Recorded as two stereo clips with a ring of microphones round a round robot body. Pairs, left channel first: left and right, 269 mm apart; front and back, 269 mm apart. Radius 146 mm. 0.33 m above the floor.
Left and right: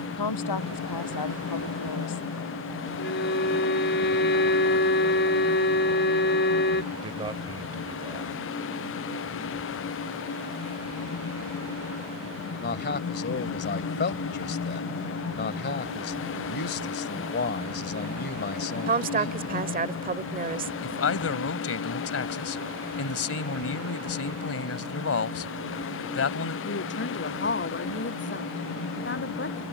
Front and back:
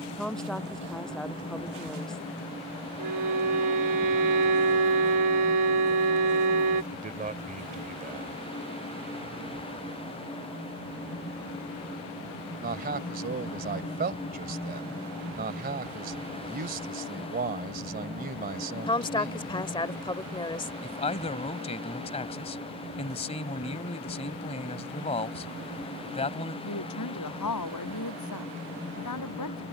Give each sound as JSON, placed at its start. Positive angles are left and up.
{"t": 0.2, "sound": "a woman speaking", "azimuth_deg": 90}
{"t": 3.0, "sound": "a violin", "azimuth_deg": 150}
{"t": 6.9, "sound": "a man speaking", "azimuth_deg": -150}
{"t": 12.6, "sound": "a man speaking", "azimuth_deg": 130}
{"t": 18.9, "sound": "a woman speaking", "azimuth_deg": -60}
{"t": 20.8, "sound": "a man speaking", "azimuth_deg": 65}
{"t": 26.6, "sound": "a woman speaking", "azimuth_deg": 40}